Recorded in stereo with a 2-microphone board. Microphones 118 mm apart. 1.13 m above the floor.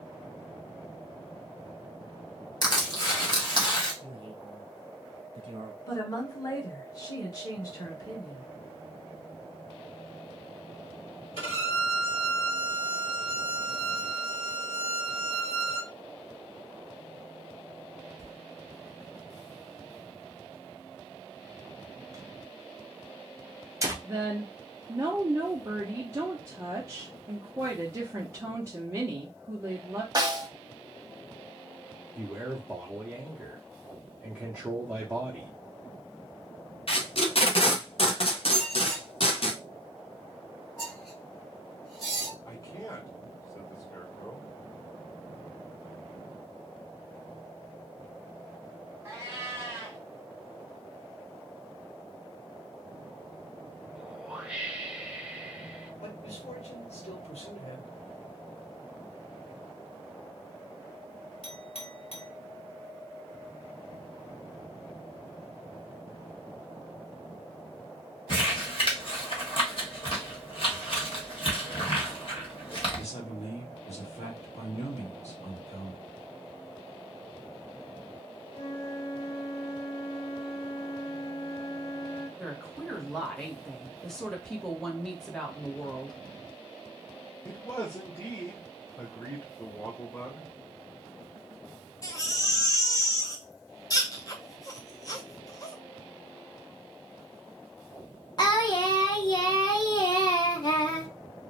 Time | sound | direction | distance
2.6 | crushing | 40° left (ahead or behind) | 0.8 m
4.0 | a man speaking | 50° right (ahead or behind) | 1.1 m
5.9 | a woman speaking | 35° left (ahead or behind) | 1.2 m
11.4 | a violin | 60° left (ahead or behind) | 1.5 m
18.2 | a door slam | 30° right (ahead or behind) | 0.5 m
24.0 | a woman speaking | 30° right (ahead or behind) | 0.6 m
30.1 | a snare drum | 35° right (ahead or behind) | 0.6 m
32.1 | a man speaking | 10° right (ahead or behind) | 0.7 m
36.9 | tape being pulled | 60° left (ahead or behind) | 0.5 m
38.5 | a squeak | centre (ahead or behind) | 0.9 m
42.5 | a man speaking | 30° left (ahead or behind) | 1.0 m
49.0 | a cat meowing | 25° right (ahead or behind) | 1.2 m
54.0 | a whoosh | 10° right (ahead or behind) | 0.5 m
56.0 | a man speaking | 70° left (ahead or behind) | 1.2 m
61.4 | a clink | 65° left (ahead or behind) | 1.0 m
68.3 | crumpling | 55° left (ahead or behind) | 1.0 m
73.0 | a man speaking | 85° left | 1.0 m
78.5 | a flute | 55° left (ahead or behind) | 0.7 m
82.4 | a woman speaking | 5° left (ahead or behind) | 0.9 m
87.5 | a man speaking | 20° left (ahead or behind) | 0.8 m
92.0 | a baby crying | 30° left (ahead or behind) | 0.5 m
98.4 | singing | 40° left (ahead or behind) | 0.7 m